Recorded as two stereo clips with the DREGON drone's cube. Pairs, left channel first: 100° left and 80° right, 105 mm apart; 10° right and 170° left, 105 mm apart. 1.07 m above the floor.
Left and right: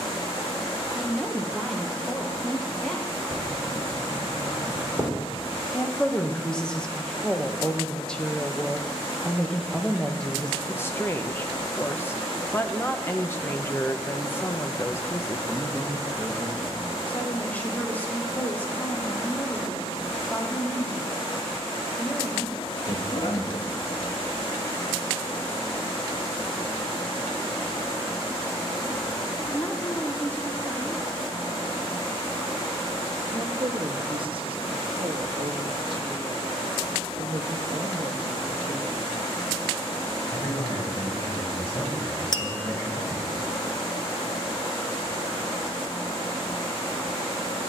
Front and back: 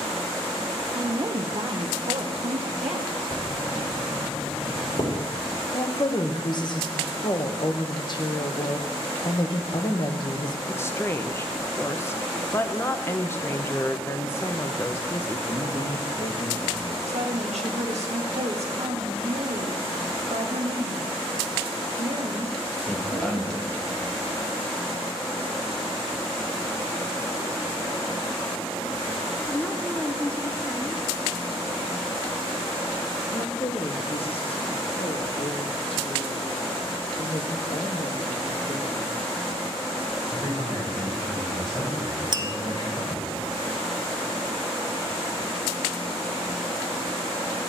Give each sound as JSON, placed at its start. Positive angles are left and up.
{"t": 0.9, "sound": "a woman speaking", "azimuth_deg": -155, "distance_m": 0.6}
{"t": 3.3, "sound": "writing", "azimuth_deg": 30, "distance_m": 3.0}
{"t": 5.7, "sound": "a woman speaking", "azimuth_deg": 20, "distance_m": 1.0}
{"t": 10.7, "sound": "a woman speaking", "azimuth_deg": 45, "distance_m": 0.8}
{"t": 15.5, "sound": "a man speaking", "azimuth_deg": 5, "distance_m": 1.7}
{"t": 17.1, "sound": "a woman speaking", "azimuth_deg": 175, "distance_m": 1.7}
{"t": 22.9, "sound": "a man speaking", "azimuth_deg": 70, "distance_m": 1.6}
{"t": 29.5, "sound": "a woman speaking", "azimuth_deg": 50, "distance_m": 0.7}
{"t": 33.3, "sound": "a woman speaking", "azimuth_deg": -45, "distance_m": 1.1}
{"t": 40.3, "sound": "a man speaking", "azimuth_deg": 35, "distance_m": 5.0}
{"t": 42.3, "sound": "tapping", "azimuth_deg": 140, "distance_m": 0.7}